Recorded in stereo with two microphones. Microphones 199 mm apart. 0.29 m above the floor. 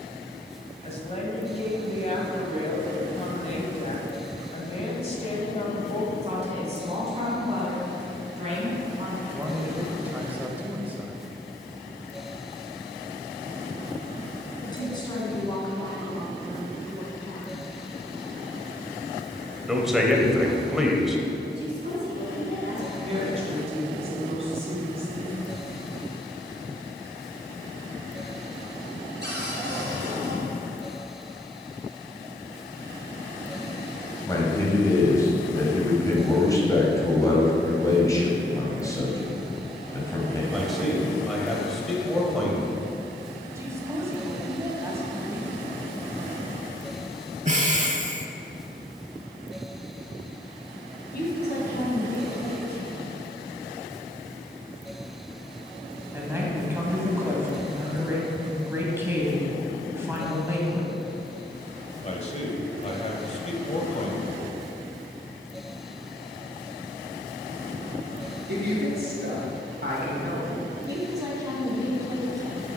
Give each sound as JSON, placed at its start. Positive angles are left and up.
{"t": 0.8, "sound": "a woman speaking", "side_deg": 35, "distance_m": 1.5}
{"t": 6.2, "sound": "a woman speaking", "side_deg": -30, "distance_m": 2.5}
{"t": 9.3, "sound": "a man speaking", "side_deg": -10, "distance_m": 1.1}
{"t": 14.6, "sound": "a woman speaking", "side_deg": 20, "distance_m": 2.5}
{"t": 19.7, "sound": "a man speaking", "side_deg": 0, "distance_m": 1.0}
{"t": 21.6, "sound": "a woman speaking", "side_deg": -65, "distance_m": 2.5}
{"t": 23.0, "sound": "a woman speaking", "side_deg": -30, "distance_m": 3.0}
{"t": 29.2, "sound": "a cupboard door", "side_deg": -55, "distance_m": 1.9}
{"t": 34.3, "sound": "a man speaking", "side_deg": 15, "distance_m": 1.6}
{"t": 40.5, "sound": "a man speaking", "side_deg": 0, "distance_m": 1.6}
{"t": 43.5, "sound": "a woman speaking", "side_deg": -15, "distance_m": 1.7}
{"t": 47.5, "sound": "breathing", "side_deg": -40, "distance_m": 0.8}
{"t": 51.1, "sound": "a woman speaking", "side_deg": 55, "distance_m": 2.0}
{"t": 56.1, "sound": "a man speaking", "side_deg": -10, "distance_m": 1.9}
{"t": 62.0, "sound": "a man speaking", "side_deg": 35, "distance_m": 1.1}
{"t": 68.5, "sound": "a woman speaking", "side_deg": -55, "distance_m": 2.5}
{"t": 70.9, "sound": "a woman speaking", "side_deg": -15, "distance_m": 2.0}